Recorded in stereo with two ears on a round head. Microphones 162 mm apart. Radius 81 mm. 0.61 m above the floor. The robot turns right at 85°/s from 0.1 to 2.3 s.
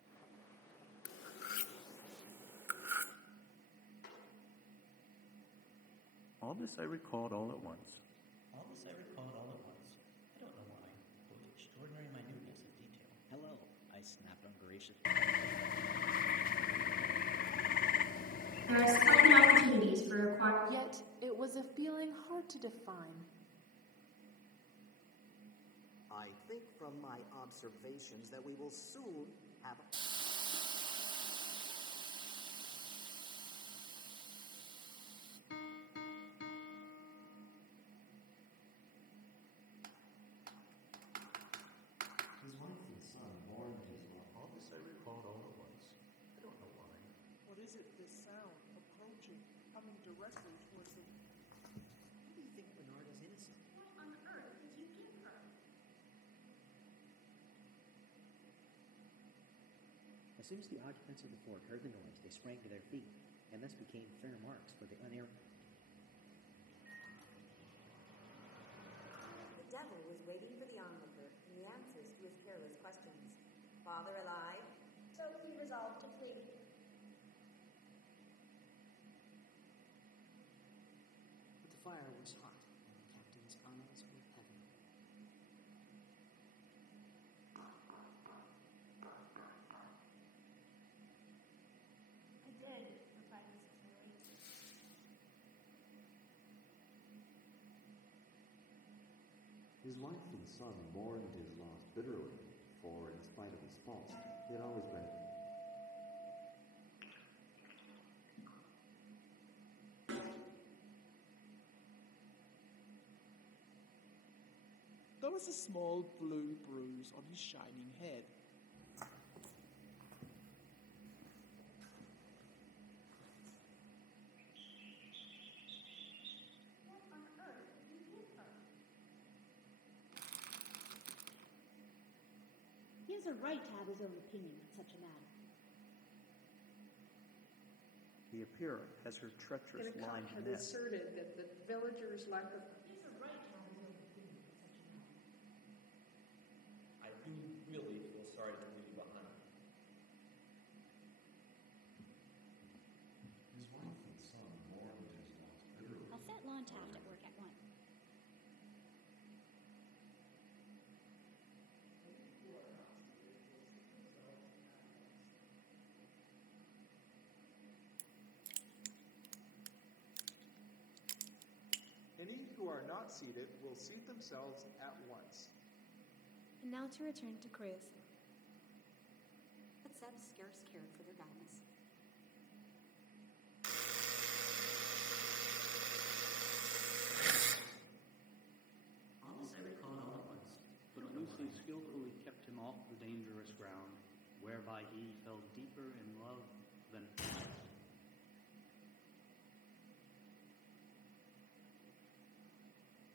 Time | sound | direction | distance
1.1 | cutlery clinking | 85° left | 0.8 m
4.0 | a snare drum | 60° left (ahead or behind) | 5.5 m
6.4 | a man speaking | 10° left (ahead or behind) | 0.5 m
8.5 | a man speaking | 40° right (ahead or behind) | 3 m
13.3 | a man speaking | 35° left (ahead or behind) | 0.8 m
15.1 | a bird | 50° left (ahead or behind) | 0.6 m
18.7 | a woman speaking | 75° right (ahead or behind) | 8 m
20.6 | a woman speaking | 20° right (ahead or behind) | 1.2 m
26.1 | a man speaking | 20° left (ahead or behind) | 1.4 m
29.9 | a hiss | 25° right (ahead or behind) | 1.1 m
35.5 | a piano | 70° left (ahead or behind) | 1.0 m
39.8 | typing on a keyboard | 50° right (ahead or behind) | 1.2 m
42.4 | a man speaking | 45° left (ahead or behind) | 5.5 m
44.3 | a man speaking | 25° right (ahead or behind) | 3 m
47.5 | a woman speaking | 35° left (ahead or behind) | 1.2 m
50.1 | footsteps | 55° left (ahead or behind) | 2 m
52.2 | a man speaking | 45° right (ahead or behind) | 2 m
53.7 | a woman speaking | 70° right (ahead or behind) | 4 m
60.4 | a man speaking | 45° right (ahead or behind) | 0.8 m
65.4 | a microwave | 10° right (ahead or behind) | 9.5 m
69.6 | a woman speaking | 15° left (ahead or behind) | 2.5 m
75.1 | a woman speaking | 20° left (ahead or behind) | 4 m
81.6 | a man speaking | 25° left (ahead or behind) | 1.9 m
87.5 | knocking | 45° right (ahead or behind) | 6.5 m
92.4 | a woman speaking | 15° right (ahead or behind) | 4 m
94.2 | an explosion | 60° left (ahead or behind) | 6 m
99.8 | a man speaking | 20° left (ahead or behind) | 1.9 m
104.1 | a guitar | 35° left (ahead or behind) | 8.5 m
107.0 | a gasp | 70° left (ahead or behind) | 6 m
110.1 | a snare drum | 80° right | 8.5 m
115.2 | a woman speaking | 35° left (ahead or behind) | 0.6 m
118.7 | footsteps | 5° right (ahead or behind) | 1.4 m
124.4 | a bird | 65° right (ahead or behind) | 4.5 m
126.9 | a woman speaking | 10° left (ahead or behind) | 3.5 m
130.1 | crushing | 55° right (ahead or behind) | 1.1 m
133.1 | a woman speaking | 40° left (ahead or behind) | 1.0 m
138.3 | a man speaking | 15° left (ahead or behind) | 0.7 m
139.8 | a woman speaking | 50° left (ahead or behind) | 1.9 m
142.8 | a woman speaking | 75° right (ahead or behind) | 3 m
147.0 | a man speaking | 45° right (ahead or behind) | 3.5 m
151.8 | footsteps | 35° left (ahead or behind) | 3 m
153.5 | a man speaking | 65° right (ahead or behind) | 4.5 m
156.1 | a woman speaking | 30° right (ahead or behind) | 1.0 m
162.0 | a woman speaking | 25° left (ahead or behind) | 9 m
168.0 | crushing | 50° right (ahead or behind) | 0.5 m
172.2 | a woman speaking | 20° left (ahead or behind) | 1.6 m
176.6 | a woman speaking | centre (ahead or behind) | 0.9 m
179.8 | a woman speaking | centre (ahead or behind) | 1.9 m
183.6 | a buzzer | 75° right (ahead or behind) | 2 m
189.2 | a man speaking | centre (ahead or behind) | 9 m
190.9 | a man speaking | 5° left (ahead or behind) | 1.2 m
197.2 | a gunshot | 45° left (ahead or behind) | 3.5 m